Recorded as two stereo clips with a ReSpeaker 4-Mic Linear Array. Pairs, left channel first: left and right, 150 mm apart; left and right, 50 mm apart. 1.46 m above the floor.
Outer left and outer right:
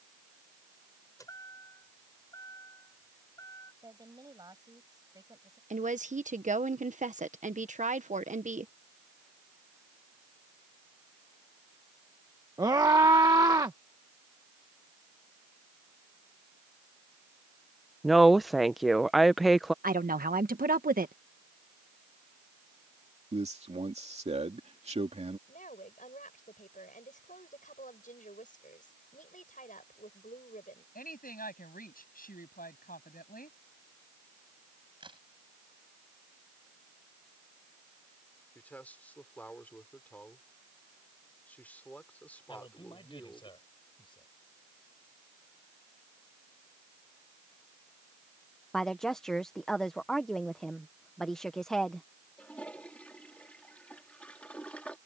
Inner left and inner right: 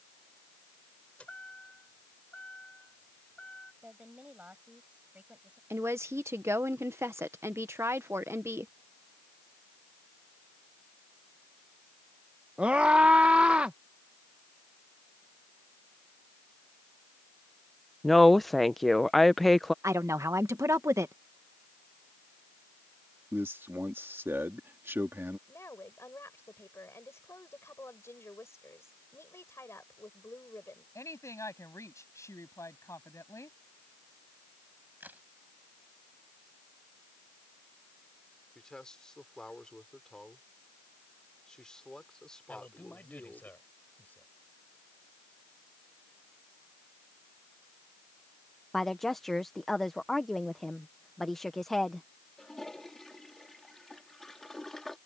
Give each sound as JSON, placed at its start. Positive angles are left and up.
{"t": 1.2, "sound": "a chime", "side_deg": 25}
{"t": 3.8, "sound": "a woman speaking", "side_deg": -25}
{"t": 5.7, "sound": "a woman speaking", "side_deg": -55}
{"t": 12.6, "sound": "a scream", "side_deg": -25}
{"t": 18.0, "sound": "a woman speaking", "side_deg": 0}
{"t": 19.8, "sound": "a woman speaking", "side_deg": -75}
{"t": 23.3, "sound": "a man speaking", "side_deg": -50}
{"t": 25.5, "sound": "a woman speaking", "side_deg": 60}
{"t": 30.9, "sound": "a woman speaking", "side_deg": 75}
{"t": 35.0, "sound": "a crack", "side_deg": -35}
{"t": 38.5, "sound": "a man speaking", "side_deg": 10}
{"t": 42.5, "sound": "a man speaking", "side_deg": 35}
{"t": 48.7, "sound": "a woman speaking", "side_deg": 5}
{"t": 52.4, "sound": "a toilet flushing", "side_deg": 10}